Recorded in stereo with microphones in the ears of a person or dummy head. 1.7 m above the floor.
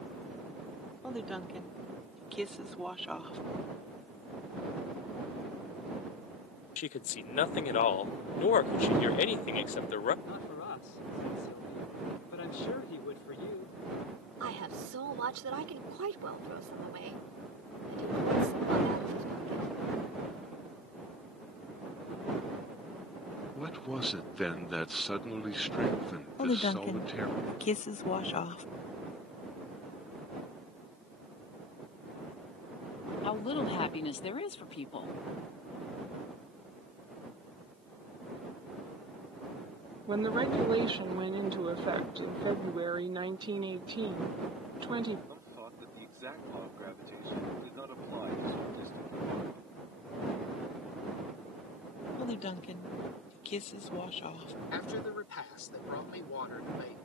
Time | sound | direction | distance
1.0 | a woman speaking | 5° right (ahead or behind) | ?
6.8 | a man speaking | 40° left (ahead or behind) | ?
10.2 | a man speaking | 80° left | ?
14.4 | a woman speaking | 85° right | ?
23.6 | a man speaking | centre (ahead or behind) | ?
26.4 | a woman speaking | 35° left (ahead or behind) | ?
33.2 | a woman speaking | 30° left (ahead or behind) | ?
40.1 | a woman speaking | 30° right (ahead or behind) | ?
45.3 | a man speaking | 20° right (ahead or behind) | ?
52.2 | a woman speaking | 40° left (ahead or behind) | ?
54.7 | a man speaking | 80° left | ?